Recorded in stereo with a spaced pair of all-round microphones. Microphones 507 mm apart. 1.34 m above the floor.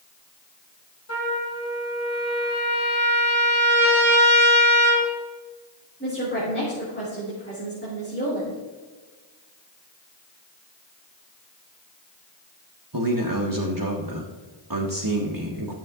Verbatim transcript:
Mister Brett next requested the presence of Miss Yoland. Polina Alexandrovna, on seeing me,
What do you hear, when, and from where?
1.1 s a trumpet: 30° left (ahead or behind), 2.5 m
6.0 s a woman speaking: 20° left (ahead or behind), 3.5 m
12.9 s a man speaking: 50° right (ahead or behind), 1.4 m